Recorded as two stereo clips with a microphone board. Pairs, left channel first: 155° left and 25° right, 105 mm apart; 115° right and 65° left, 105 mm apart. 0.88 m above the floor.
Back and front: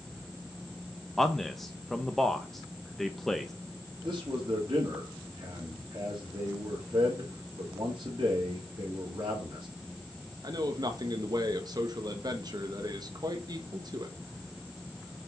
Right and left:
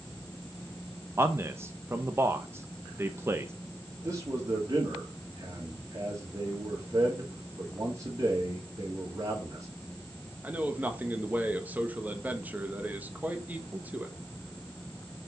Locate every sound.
1.2 s a man speaking: 70° left, 0.8 m
4.0 s a man speaking: 20° left, 2 m
10.4 s a man speaking: straight ahead, 1.1 m